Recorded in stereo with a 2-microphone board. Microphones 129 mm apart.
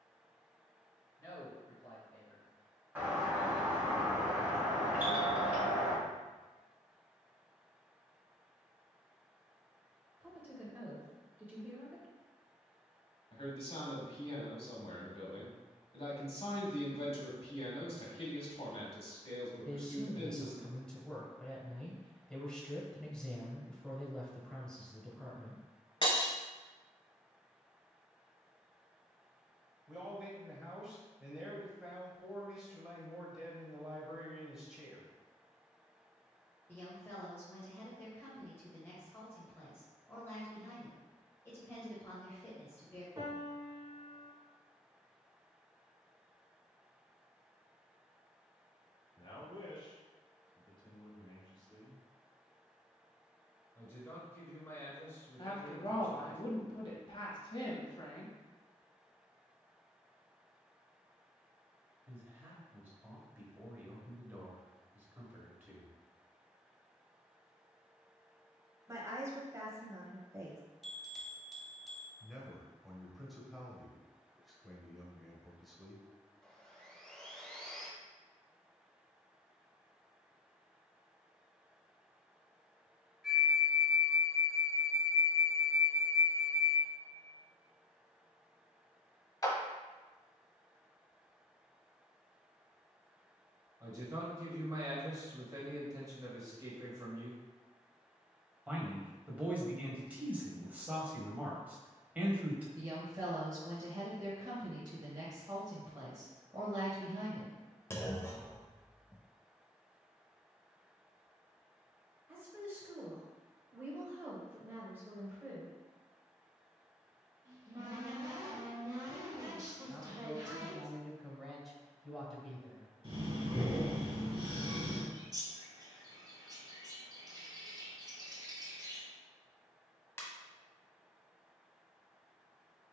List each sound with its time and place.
1.2 s a man speaking: 25° left (ahead or behind), 1.1 m; by 2.5 s 35° left (ahead or behind), 1.6 m
3.0 s a doorbell: 15° right (ahead or behind), 1.7 m
10.2 s a woman speaking: 15° right (ahead or behind), 1.2 m
13.3 s a man speaking: 50° left (ahead or behind), 1.6 m
19.6 s a man speaking: 5° left (ahead or behind), 1.1 m
26.0 s breaking glass: 45° left (ahead or behind), 1.1 m
29.9 s a man speaking: 5° right (ahead or behind), 1.6 m
36.7 s a woman speaking: 20° left (ahead or behind), 1.4 m
43.2 s a piano: 25° right (ahead or behind), 1.8 m
49.1 s a man speaking: 35° left (ahead or behind), 1.9 m
53.8 s a man speaking: 20° left (ahead or behind), 0.9 m
55.4 s a woman speaking: 40° left (ahead or behind), 1.3 m
62.1 s a man speaking: 15° right (ahead or behind), 1.2 m
68.9 s a woman speaking: 25° right (ahead or behind), 1.2 m
70.8 s a bell: centre (ahead or behind), 0.9 m
72.2 s a man speaking: centre (ahead or behind), 1.1 m
76.4 s sawing: 5° left (ahead or behind), 0.9 m
83.2 s a flute: 5° right (ahead or behind), 0.8 m
89.4 s a clap: 30° left (ahead or behind), 1.2 m
93.8 s a man speaking: 30° right (ahead or behind), 1.3 m
98.7 s a man speaking: 15° right (ahead or behind), 1.3 m
102.8 s a woman speaking: 30° right (ahead or behind), 1.1 m
107.9 s a clunk: 20° left (ahead or behind), 0.6 m
112.3 s a woman speaking: 15° right (ahead or behind), 1.5 m
117.5 s a cupboard door: 30° right (ahead or behind), 1.1 m
119.9 s a man speaking: centre (ahead or behind), 1.3 m
123.0 s breathing: 45° right (ahead or behind), 2.0 m
125.1 s a bird: 30° right (ahead or behind), 1.3 m
130.2 s a ringtone: 20° left (ahead or behind), 1.1 m